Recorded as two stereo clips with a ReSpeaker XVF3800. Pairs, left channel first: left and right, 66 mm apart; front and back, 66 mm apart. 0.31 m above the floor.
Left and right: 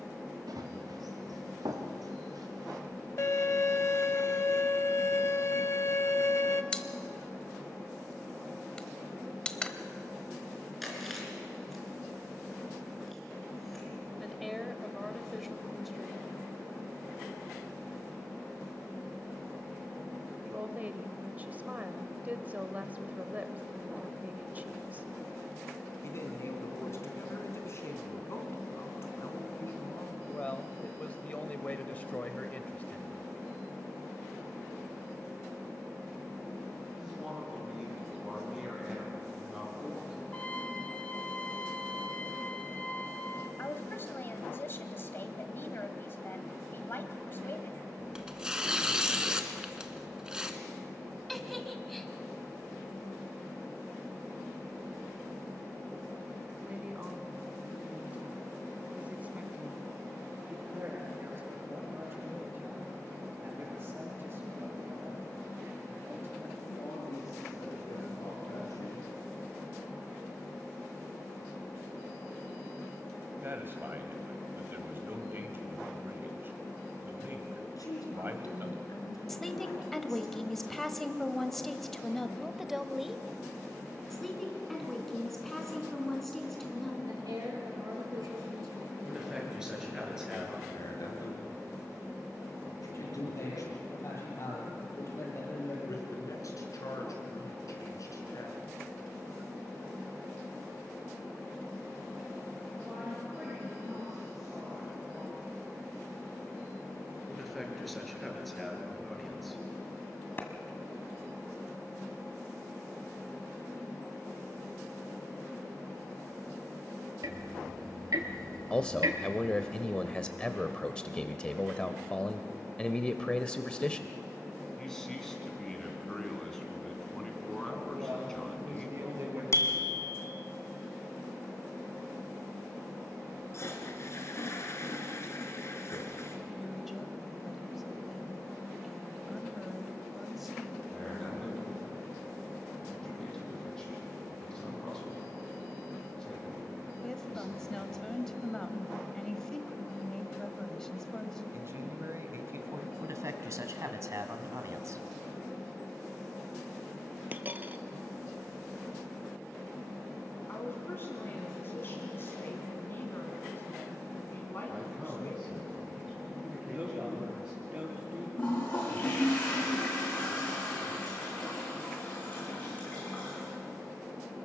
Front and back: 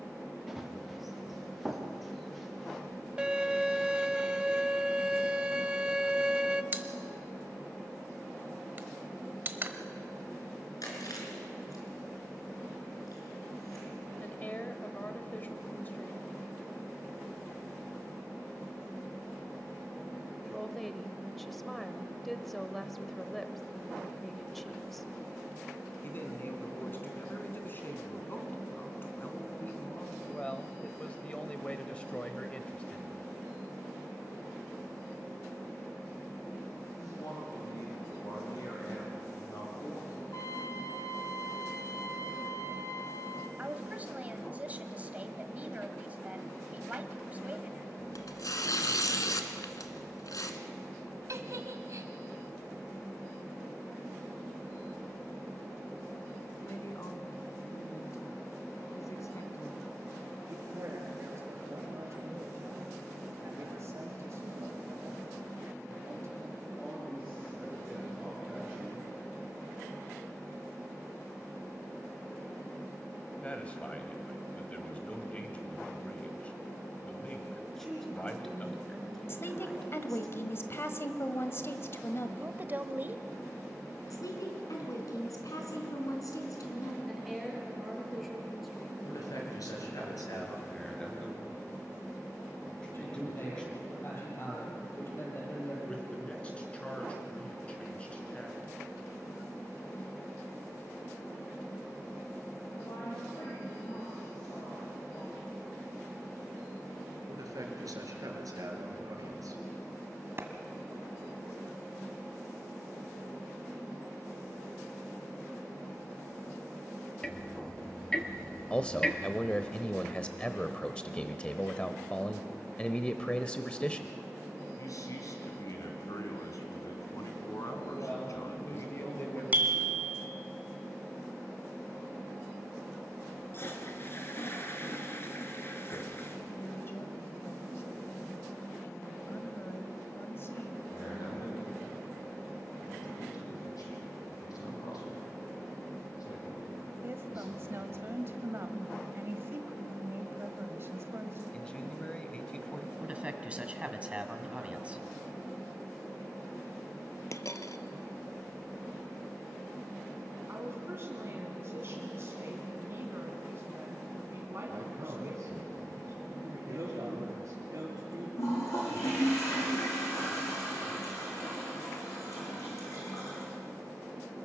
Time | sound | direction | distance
0.5 | running footsteps | 95° right | 3 m
3.2 | a violin | 110° left | 0.8 m
6.7 | a pop | 155° left | 1.2 m
10.8 | chewing | straight ahead | 5 m
14.2 | a woman speaking | 5° right | 1.2 m
20.4 | a woman speaking | 85° right | 1.1 m
26.0 | a man speaking | 50° left | 3 m
30.2 | a man speaking | 50° left | 1.0 m
37.0 | a man speaking | 10° right | 7.5 m
40.3 | a trumpet | 25° left | 2 m
43.6 | a woman speaking | 125° left | 1.5 m
48.0 | tearing paper | 15° right | 1.6 m
51.3 | a giggle | 175° left | 1.5 m
56.6 | a woman speaking | 25° right | 2.5 m
60.5 | a man speaking | 140° right | 7 m
66.7 | a man speaking | 90° left | 5 m
73.4 | a man speaking | 60° right | 2 m
77.8 | a woman speaking | 85° left | 4.5 m
79.3 | a woman speaking | 5° left | 1.4 m
82.4 | a woman speaking | 170° right | 1.0 m
84.1 | a woman speaking | 5° left | 4 m
87.1 | a woman speaking | 90° right | 7 m
89.0 | a man speaking | 10° right | 6 m
90.7 | a man speaking | 75° left | 6 m
92.9 | a man speaking | 45° left | 9 m
95.8 | a man speaking | 70° left | 4 m
102.8 | a woman speaking | 5° right | 6 m
107.3 | a man speaking | straight behind | 4.5 m
110.4 | a clap | 140° left | 1.7 m
117.2 | ticking | 80° right | 1.6 m
118.7 | a man speaking | 40° left | 0.9 m
124.8 | a man speaking | 10° left | 3.5 m
127.9 | a man speaking | 50° right | 6 m
129.5 | a bicycle bell | 120° left | 2 m
133.5 | a toilet flushing | 45° left | 2.5 m
136.5 | a woman speaking | 5° right | 1.7 m
140.9 | a man speaking | 10° left | 9 m
147.0 | a woman speaking | 165° left | 1.3 m
151.5 | a man speaking | 70° right | 1.6 m
153.0 | a man speaking | 115° right | 1.9 m
157.3 | a dropped coin | 30° right | 0.8 m
160.5 | a woman speaking | 135° left | 3 m
164.7 | a man speaking | 160° right | 3 m
166.6 | a woman speaking | 155° right | 6.5 m
168.4 | a toilet flushing | 25° left | 6.5 m